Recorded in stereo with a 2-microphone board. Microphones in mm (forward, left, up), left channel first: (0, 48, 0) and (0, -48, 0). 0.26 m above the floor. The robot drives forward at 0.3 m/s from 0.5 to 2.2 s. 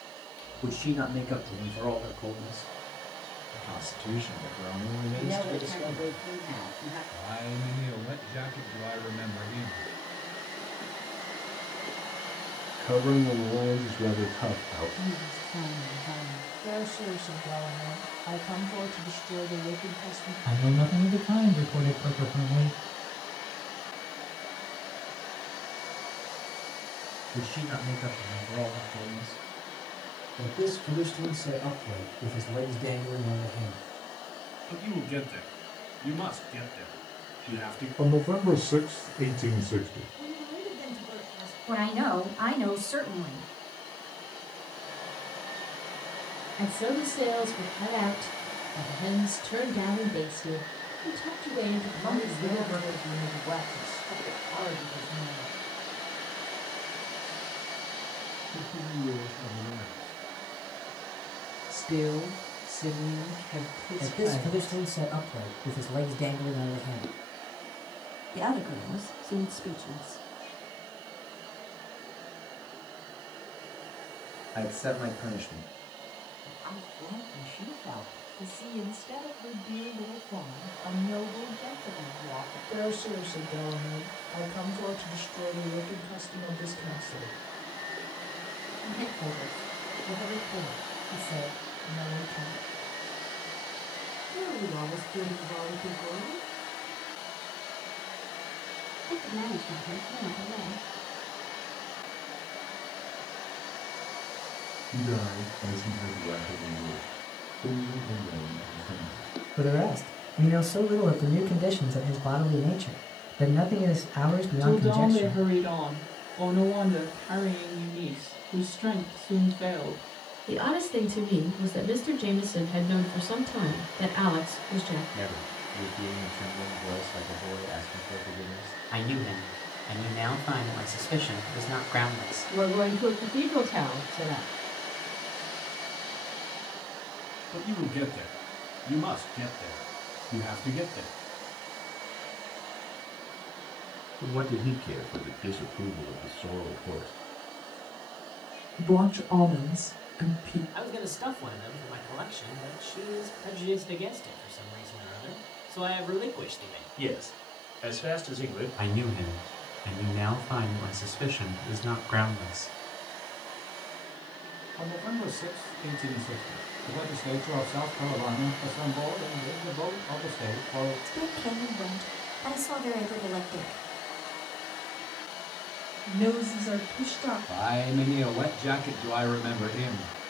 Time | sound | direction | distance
0.6 | a man speaking | 30° right (ahead or behind) | 1.0 m
3.5 | a man speaking | 55° right (ahead or behind) | 2.5 m
5.1 | a woman speaking | 40° right (ahead or behind) | 1.4 m
7.1 | a man speaking | 20° right (ahead or behind) | 1.5 m
12.8 | a man speaking | 30° right (ahead or behind) | 1.3 m
15.0 | a woman speaking | 30° left (ahead or behind) | 1.3 m
16.6 | a woman speaking | 25° left (ahead or behind) | 1.0 m
20.4 | a man speaking | 50° right (ahead or behind) | 1.8 m
27.3 | a man speaking | 10° right (ahead or behind) | 1.2 m
30.4 | a man speaking | 40° left (ahead or behind) | 1.9 m
34.7 | a man speaking | centre (ahead or behind) | 1.2 m
38.0 | a man speaking | 40° right (ahead or behind) | 2 m
40.2 | a woman speaking | 45° right (ahead or behind) | 3 m
41.7 | a woman speaking | 35° right (ahead or behind) | 1.7 m
46.6 | a woman speaking | 55° left (ahead or behind) | 1.7 m
52.0 | a woman speaking | 5° left (ahead or behind) | 1.0 m
58.5 | a man speaking | 35° left (ahead or behind) | 1.6 m
61.7 | a woman speaking | 25° right (ahead or behind) | 1.5 m
64.0 | a man speaking | 25° left (ahead or behind) | 0.9 m
68.3 | a woman speaking | 50° right (ahead or behind) | 1.6 m
74.5 | a man speaking | 10° right (ahead or behind) | 1.7 m
76.5 | a woman speaking | 65° right (ahead or behind) | 2.5 m
82.7 | a woman speaking | 65° right (ahead or behind) | 2.5 m
88.8 | a woman speaking | 20° left (ahead or behind) | 1.0 m
94.3 | a woman speaking | 50° left (ahead or behind) | 1.7 m
99.1 | a woman speaking | 25° left (ahead or behind) | 1.0 m
104.9 | a man speaking | 20° left (ahead or behind) | 1.7 m
109.6 | a man speaking | centre (ahead or behind) | 0.9 m
114.6 | a woman speaking | 55° right (ahead or behind) | 2.5 m
120.5 | a woman speaking | 70° right (ahead or behind) | 2.5 m
125.1 | a man speaking | 25° right (ahead or behind) | 1.1 m
128.9 | a man speaking | 15° left (ahead or behind) | 1.6 m
132.5 | a woman speaking | 40° right (ahead or behind) | 1.9 m
137.5 | a man speaking | 20° right (ahead or behind) | 1.1 m
144.2 | a man speaking | 10° right (ahead or behind) | 1.2 m
148.8 | a woman speaking | 25° right (ahead or behind) | 1.3 m
150.7 | a man speaking | 45° right (ahead or behind) | 1.2 m
157.0 | a man speaking | 5° left (ahead or behind) | 1.1 m
158.8 | a man speaking | 35° right (ahead or behind) | 1.5 m
164.8 | a man speaking | 45° right (ahead or behind) | 1.8 m
171.1 | a woman speaking | 5° right (ahead or behind) | 0.9 m
176.1 | a woman speaking | 20° right (ahead or behind) | 1.1 m
177.5 | a man speaking | 10° right (ahead or behind) | 1.1 m